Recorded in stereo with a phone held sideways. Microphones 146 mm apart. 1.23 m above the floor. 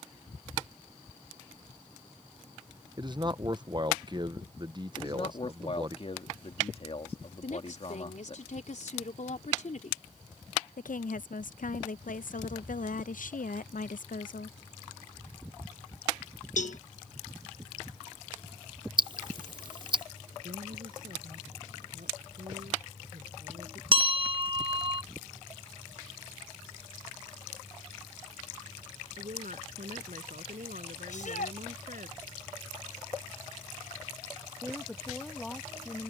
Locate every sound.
3.0 s a man speaking: 35° right (ahead or behind)
5.0 s a man speaking: 45° left (ahead or behind)
7.4 s a woman speaking: 65° left (ahead or behind)
10.8 s a woman speaking: 75° left (ahead or behind)
16.6 s a cowbell: 65° left (ahead or behind)
19.0 s ticking: 35° right (ahead or behind)
20.4 s a woman speaking: 90° right
23.9 s a bell: 40° right (ahead or behind)
29.2 s a woman speaking: 75° right (ahead or behind)
31.1 s a shout: 65° left (ahead or behind)
34.6 s a woman speaking: 5° left (ahead or behind)